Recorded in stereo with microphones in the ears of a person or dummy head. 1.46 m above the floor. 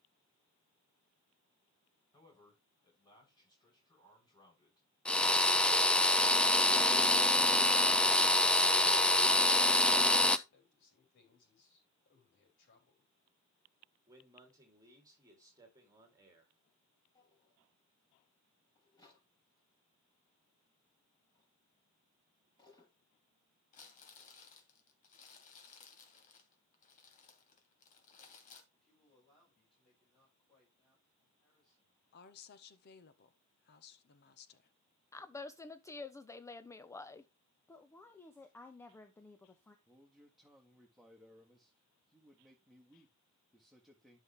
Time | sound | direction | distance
2.1 | a man speaking | 20° left (ahead or behind) | 8 m
5.0 | a drill | 10° left (ahead or behind) | 0.6 m
10.5 | a man speaking | 65° left (ahead or behind) | 5 m
14.1 | a man speaking | 20° right (ahead or behind) | 3.5 m
17.1 | a drawer | 20° left (ahead or behind) | 8 m
23.7 | crumpling | 45° left (ahead or behind) | 2 m
28.7 | a man speaking | centre (ahead or behind) | 7.5 m
32.1 | a woman speaking | 60° left (ahead or behind) | 1.3 m
35.1 | a woman speaking | 15° left (ahead or behind) | 1.0 m
37.7 | a woman speaking | 10° left (ahead or behind) | 0.9 m
39.9 | a man speaking | centre (ahead or behind) | 1.7 m